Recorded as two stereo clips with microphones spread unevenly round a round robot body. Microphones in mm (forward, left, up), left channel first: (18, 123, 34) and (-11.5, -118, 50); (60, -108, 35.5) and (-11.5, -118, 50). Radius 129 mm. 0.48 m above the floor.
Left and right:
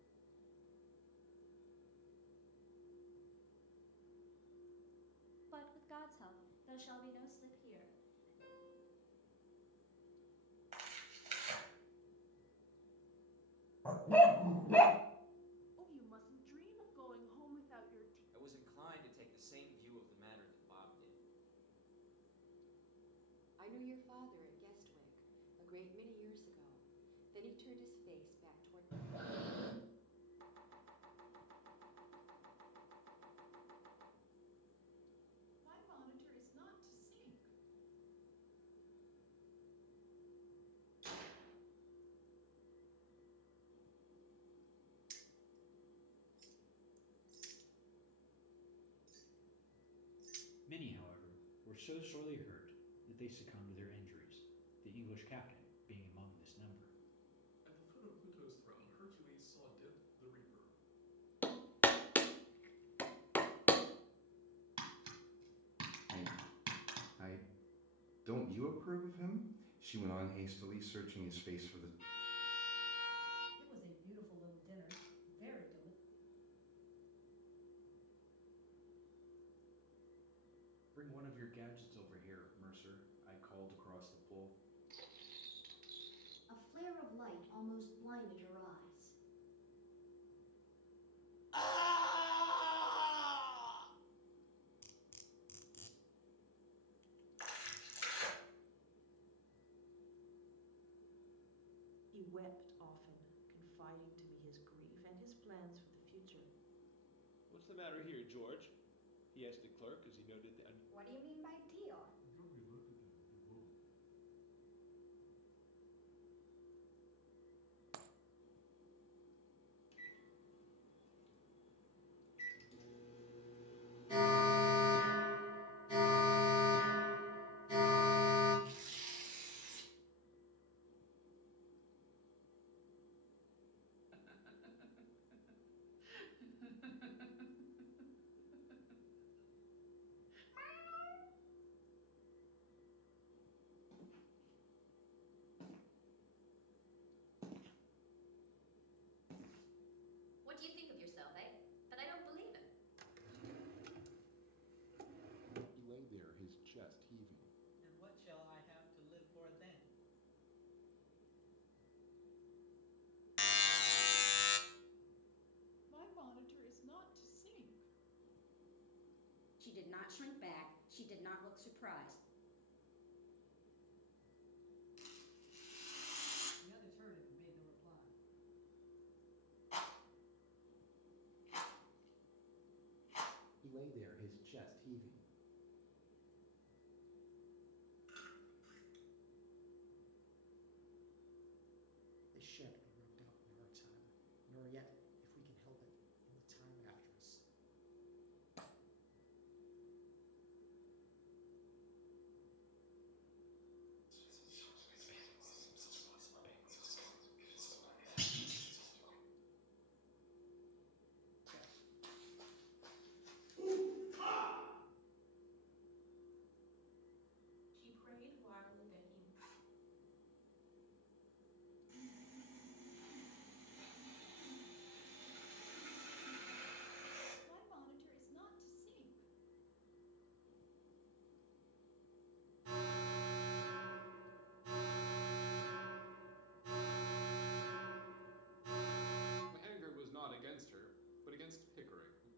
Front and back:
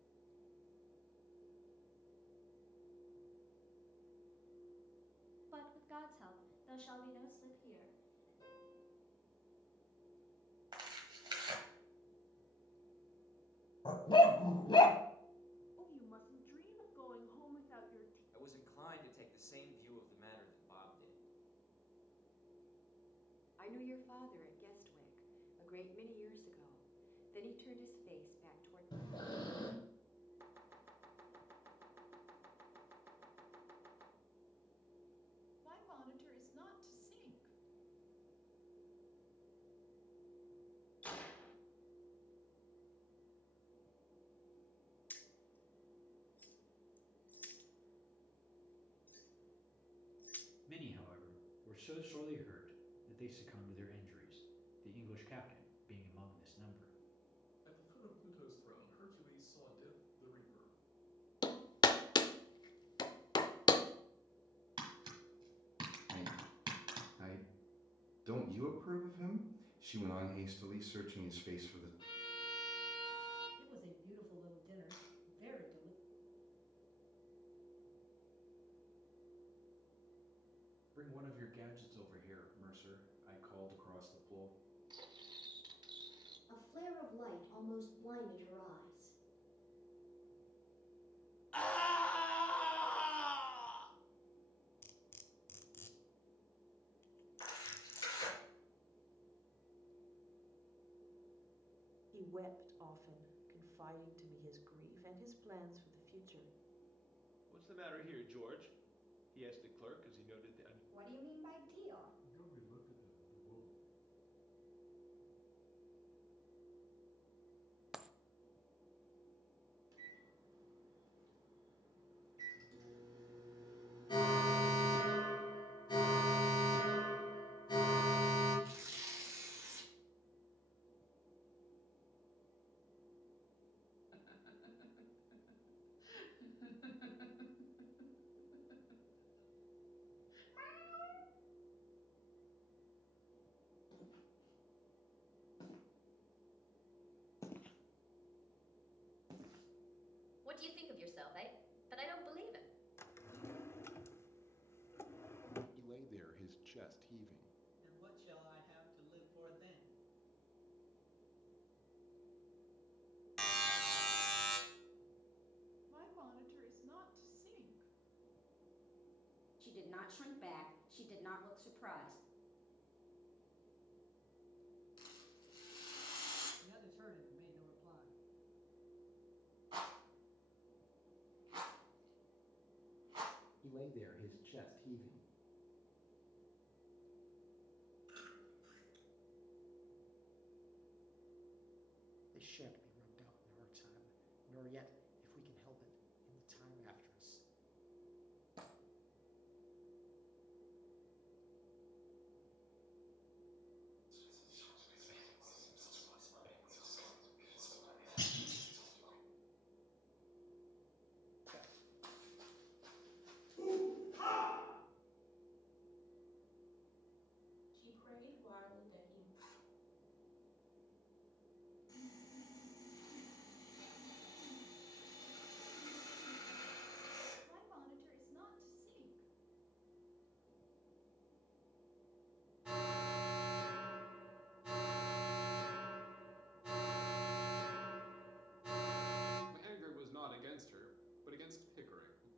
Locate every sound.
5.5 s a woman speaking: 170° right, 0.9 m; by 8.3 s 55° left, 1.9 m
8.4 s a piano: 35° left, 3.5 m
10.7 s tearing paper: 160° right, 1.5 m
13.8 s a dog barking: straight ahead, 0.9 m
15.8 s a woman speaking: straight ahead, 0.8 m
18.3 s a man speaking: 20° right, 1.4 m
23.6 s a woman speaking: 30° right, 1.2 m
28.9 s breathing: straight ahead, 3.5 m
30.4 s chopping: 120° right, 1.6 m
35.6 s a woman speaking: 70° right, 2 m
41.0 s a gunshot: 50° right, 1.5 m
45.1 s keys jangling: 45° right, 0.8 m
50.7 s a man speaking: 80° left, 0.9 m
57.6 s a man speaking: 45° left, 2.5 m
61.4 s hammering: straight ahead, 0.5 m
64.8 s tapping: 170° right, 1.6 m
66.1 s a man speaking: 175° right, 1.0 m
72.0 s a violin: 20° left, 3.5 m
73.6 s a woman speaking: 175° right, 3 m
74.9 s a camera shutter: 35° left, 1.4 m
81.0 s a man speaking: straight behind, 1.1 m
84.9 s cutlery clinking: 155° right, 0.8 m
86.5 s a woman speaking: 55° left, 3 m
91.5 s a scream: 35° left, 0.9 m
94.8 s cutlery clinking: 10° left, 0.5 m
97.4 s tearing paper: 40° left, 3.5 m
102.1 s a woman speaking: 120° right, 1.2 m
107.5 s a man speaking: 100° left, 0.8 m
110.9 s a woman speaking: 175° left, 2.5 m
112.2 s a man speaking: 45° left, 4.5 m
117.9 s a dropped coin: 85° right, 0.6 m
119.9 s a microwave: 140° left, 0.8 m
124.1 s an alarm: 10° left, 3.5 m
128.7 s tearing paper: 135° right, 1.6 m
134.1 s laughter: 10° right, 3.5 m
140.5 s a cat meowing: 55° left, 1.4 m
143.9 s footsteps: 20° left, 4 m; by 149.7 s 150° right, 2 m
150.4 s a woman speaking: 95° right, 1.7 m
153.0 s a drawer: 45° right, 0.5 m
155.8 s a man speaking: 55° right, 0.7 m
157.8 s a man speaking: 165° left, 2.5 m
163.4 s a buzzer: 85° left, 0.6 m
165.9 s a woman speaking: 130° left, 0.9 m
169.6 s a woman speaking: 75° left, 0.9 m
175.0 s a rattle: 20° left, 1.6 m
176.6 s a man speaking: 155° right, 3 m
179.7 s a rattle: 150° left, 1.0 m
183.6 s a man speaking: 20° right, 1.2 m
188.1 s chewing: 175° left, 3 m
192.3 s a man speaking: 90° right, 0.8 m
198.6 s a dropped coin: 150° left, 1.4 m
204.1 s whispering: 135° left, 2 m
208.2 s a clunk: straight ahead, 4.5 m
211.5 s footsteps: 125° right, 1.0 m; by 214.3 s 125° left, 1.5 m
213.6 s a shout: 30° right, 2 m
217.7 s a woman speaking: straight ahead, 4 m
219.3 s a zipper: straight ahead, 3.5 m
221.9 s sawing: 15° right, 3 m
227.5 s a woman speaking: 130° left, 1.3 m
232.7 s an alarm: 95° right, 2 m
239.5 s a man speaking: 170° right, 1.1 m